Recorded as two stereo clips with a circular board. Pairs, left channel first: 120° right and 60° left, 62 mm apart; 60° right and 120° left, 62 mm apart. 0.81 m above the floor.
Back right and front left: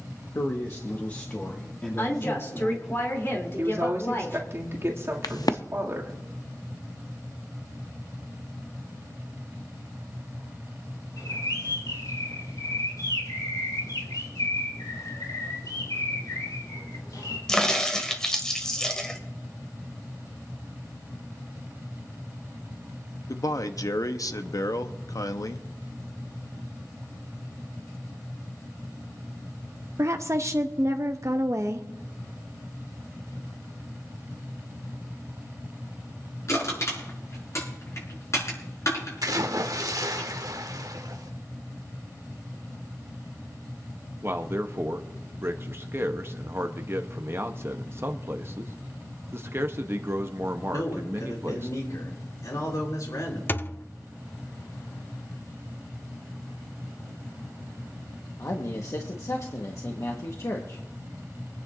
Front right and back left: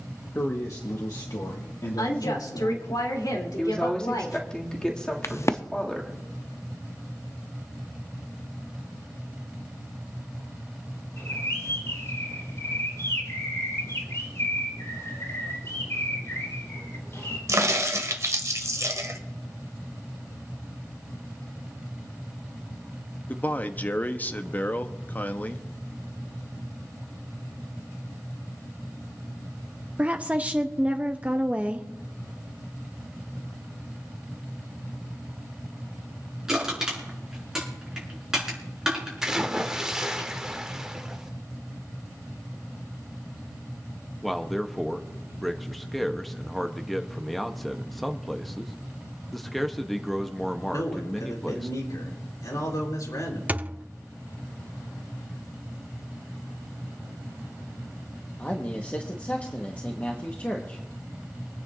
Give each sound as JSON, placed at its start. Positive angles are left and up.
{"t": 0.3, "sound": "a man speaking", "azimuth_deg": -100, "distance_m": 1.1}
{"t": 2.0, "sound": "a woman speaking", "azimuth_deg": -70, "distance_m": 2.5}
{"t": 3.6, "sound": "a woman speaking", "azimuth_deg": 15, "distance_m": 1.9}
{"t": 5.2, "sound": "a crack", "azimuth_deg": -105, "distance_m": 0.6}
{"t": 11.2, "sound": "a bird", "azimuth_deg": -105, "distance_m": 3.5}
{"t": 17.5, "sound": "a crack", "azimuth_deg": 160, "distance_m": 1.3}
{"t": 23.3, "sound": "a man speaking", "azimuth_deg": -120, "distance_m": 0.8}
{"t": 30.0, "sound": "a woman speaking", "azimuth_deg": 60, "distance_m": 0.6}
{"t": 36.5, "sound": "crushing", "azimuth_deg": -160, "distance_m": 4.5}
{"t": 39.2, "sound": "a splash", "azimuth_deg": 40, "distance_m": 1.0}
{"t": 44.2, "sound": "a man speaking", "azimuth_deg": 30, "distance_m": 0.7}
{"t": 50.7, "sound": "a man speaking", "azimuth_deg": -90, "distance_m": 3.5}
{"t": 53.5, "sound": "a thud", "azimuth_deg": -175, "distance_m": 0.6}
{"t": 58.4, "sound": "a man speaking", "azimuth_deg": -125, "distance_m": 1.1}